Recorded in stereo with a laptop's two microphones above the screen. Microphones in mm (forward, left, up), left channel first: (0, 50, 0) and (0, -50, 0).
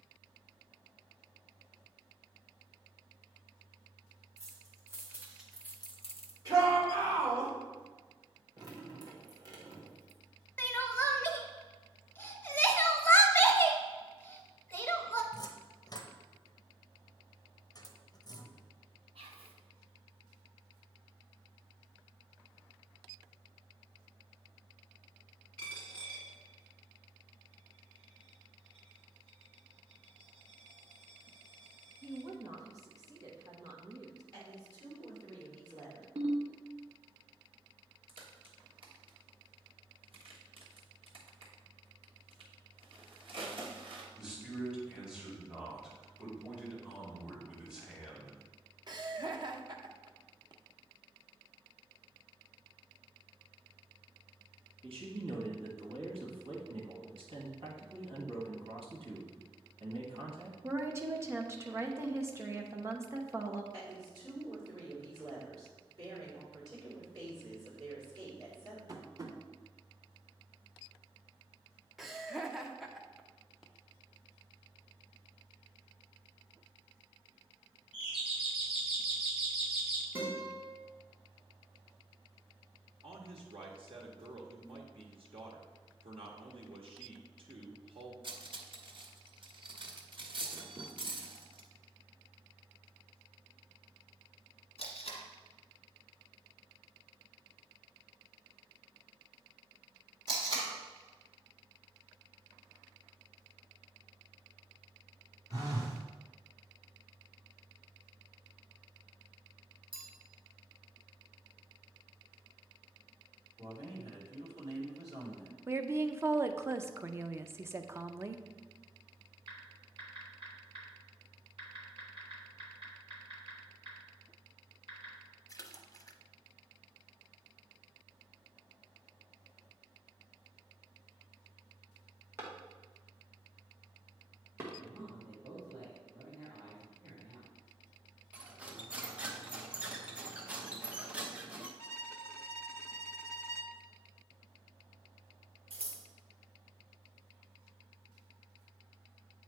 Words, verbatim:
Come out! They don't love me. They don't love me. They don't love me. You would not have succeeded had not moved at least two or three of these letters. The spirit answered not, but pointed onward with its hand. It should be noted that the layers of flake nickel extend practically unbroken across the tube and make contact. Were I to attempt to write the history of the months that follow, at least two or three of these letters, bearing on particular phases of their escape, et cetera. On his right sat a girl who might be his daughter, for not only was she, too, whole. Boivin had a beautiful name of his own then. We are being followed close, Cornelius, he said calmly.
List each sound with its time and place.
4.4 s keys jangling: 35° right (ahead or behind), 2 m; by 6.3 s 85° left, 0.9 m
6.5 s a shout: 40° right (ahead or behind), 3 m
8.6 s dripping: 40° right (ahead or behind), 1.1 m
10.6 s crying: 20° left (ahead or behind), 0.8 m
15.3 s a cupboard door: 40° left (ahead or behind), 0.7 m
19.1 s whispering: 70° right (ahead or behind), 1.2 m
25.6 s a dropped coin: 10° left (ahead or behind), 1.6 m
32.0 s a woman speaking: 35° right (ahead or behind), 1.1 m
34.3 s a woman speaking: 40° right (ahead or behind), 3 m
36.1 s a ringtone: 75° right (ahead or behind), 1.0 m
38.1 s a crack: 60° right (ahead or behind), 1.3 m
44.1 s a man speaking: 10° right (ahead or behind), 3 m
48.9 s laughter: 45° right (ahead or behind), 0.9 m
54.8 s a man speaking: 60° right (ahead or behind), 1.9 m
60.6 s a woman speaking: 25° right (ahead or behind), 0.7 m
63.7 s a woman speaking: 45° right (ahead or behind), 2.5 m
68.9 s tapping: 35° right (ahead or behind), 0.8 m
72.0 s laughter: centre (ahead or behind), 0.6 m
77.9 s a doorbell: 10° right (ahead or behind), 2.5 m
80.2 s a guitar: 15° right (ahead or behind), 2.5 m
83.0 s a man speaking: 65° right (ahead or behind), 1.0 m
88.2 s cutlery clinking: 55° right (ahead or behind), 1.1 m
94.8 s tape being pulled: 75° left (ahead or behind), 1.4 m
100.3 s tape being pulled: 45° right (ahead or behind), 1.9 m
105.5 s a phone buzzing: 35° right (ahead or behind), 1.5 m
109.9 s a bell: 55° right (ahead or behind), 1.0 m
113.6 s a man speaking: 35° right (ahead or behind), 1.8 m
115.7 s a woman speaking: 25° right (ahead or behind), 0.5 m
119.5 s typing on a keyboard: 60° right (ahead or behind), 2.5 m
125.5 s a splash: 35° left (ahead or behind), 0.7 m
132.4 s a clap: 25° right (ahead or behind), 1.2 m
134.8 s a man speaking: 35° right (ahead or behind), 2 m
138.3 s cutlery clinking: 15° right (ahead or behind), 0.5 m
141.8 s a violin: 25° left (ahead or behind), 0.6 m
145.7 s scissors: 65° right (ahead or behind), 1.8 m